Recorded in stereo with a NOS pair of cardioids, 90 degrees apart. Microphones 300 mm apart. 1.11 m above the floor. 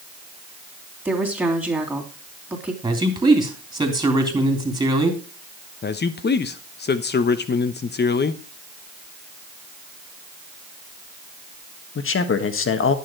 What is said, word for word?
There was John Jago, looking... As you please, said Sir Richmond insincerely. As you please, said Sir Richmond insincerely. What Shepherd had said all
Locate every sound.
1.1 s a woman speaking: 5° right, 3 m
2.8 s a man speaking: 15° right, 3 m
5.8 s a man speaking: 35° left, 0.9 m
11.9 s a man speaking: 40° left, 1.4 m